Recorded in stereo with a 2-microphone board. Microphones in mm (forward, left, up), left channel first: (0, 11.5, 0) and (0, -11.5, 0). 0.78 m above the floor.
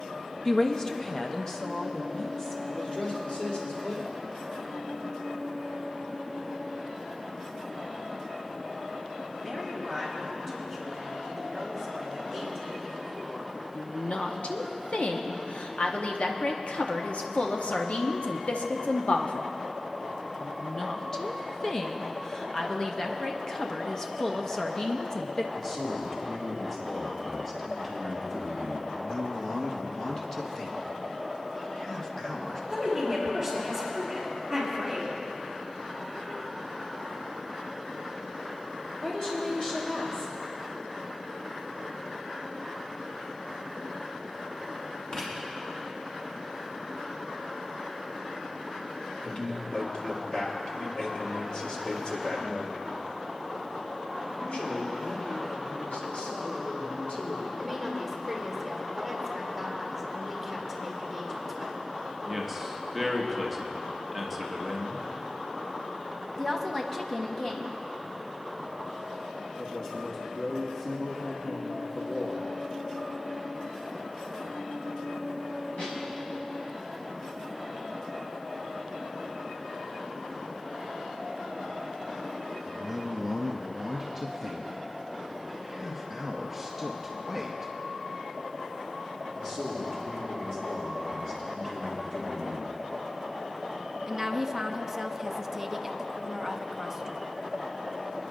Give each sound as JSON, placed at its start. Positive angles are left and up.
{"t": 0.5, "sound": "a woman speaking", "side_deg": 20, "distance_m": 0.7}
{"t": 2.7, "sound": "a man speaking", "side_deg": 55, "distance_m": 1.9}
{"t": 9.4, "sound": "a woman speaking", "side_deg": 5, "distance_m": 4.5}
{"t": 13.8, "sound": "a woman speaking", "side_deg": 65, "distance_m": 1.0}
{"t": 20.4, "sound": "a woman speaking", "side_deg": 25, "distance_m": 0.8}
{"t": 25.6, "sound": "a man speaking", "side_deg": 10, "distance_m": 2.5}
{"t": 28.9, "sound": "a man speaking", "side_deg": 25, "distance_m": 1.4}
{"t": 32.7, "sound": "a woman speaking", "side_deg": 0, "distance_m": 3.0}
{"t": 39.0, "sound": "a woman speaking", "side_deg": 40, "distance_m": 3.5}
{"t": 45.1, "sound": "writing", "side_deg": 35, "distance_m": 3.0}
{"t": 49.2, "sound": "a man speaking", "side_deg": 40, "distance_m": 2.0}
{"t": 54.4, "sound": "a man speaking", "side_deg": 70, "distance_m": 2.0}
{"t": 57.6, "sound": "a woman speaking", "side_deg": 5, "distance_m": 2.5}
{"t": 62.2, "sound": "a man speaking", "side_deg": -5, "distance_m": 1.1}
{"t": 66.4, "sound": "a woman speaking", "side_deg": 15, "distance_m": 0.9}
{"t": 69.6, "sound": "a man speaking", "side_deg": 20, "distance_m": 1.2}
{"t": 75.8, "sound": "a snare drum", "side_deg": 55, "distance_m": 5.5}
{"t": 82.7, "sound": "a man speaking", "side_deg": -10, "distance_m": 0.6}
{"t": 89.3, "sound": "a man speaking", "side_deg": 20, "distance_m": 5.0}
{"t": 94.1, "sound": "a woman speaking", "side_deg": -15, "distance_m": 0.7}